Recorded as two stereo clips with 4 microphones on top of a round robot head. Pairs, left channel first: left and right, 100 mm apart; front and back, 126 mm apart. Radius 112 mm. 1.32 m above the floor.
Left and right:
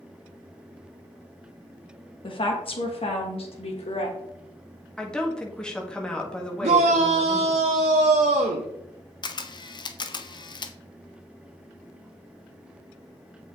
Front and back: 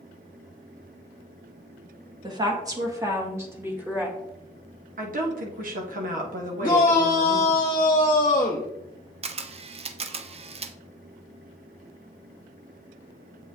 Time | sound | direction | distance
2.2 | a woman speaking | 125° left | 2 m
5.0 | a woman speaking | 175° left | 1.8 m
6.6 | a shout | 70° right | 0.6 m
9.2 | a camera shutter | 135° left | 0.7 m